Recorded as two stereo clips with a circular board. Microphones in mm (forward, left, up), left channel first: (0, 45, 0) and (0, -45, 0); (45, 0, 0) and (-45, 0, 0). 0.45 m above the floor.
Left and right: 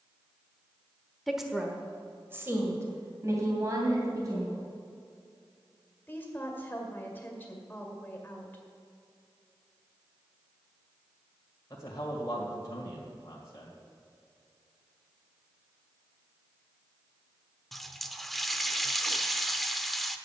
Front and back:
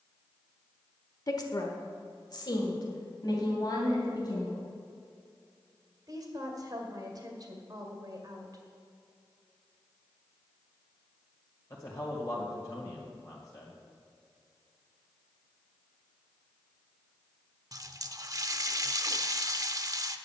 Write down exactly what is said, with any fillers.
Hicksborough seemed making one at the beginning. These thoughts held my attention all the way out. That's a hell of a lot of plutonium, Cloud said.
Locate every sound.
1.3 s a woman speaking: straight ahead, 1.2 m; by 4.6 s 40° right, 4 m
6.1 s a woman speaking: 155° left, 2 m
11.7 s a man speaking: 45° left, 1.9 m
17.7 s a running tap: straight behind, 0.6 m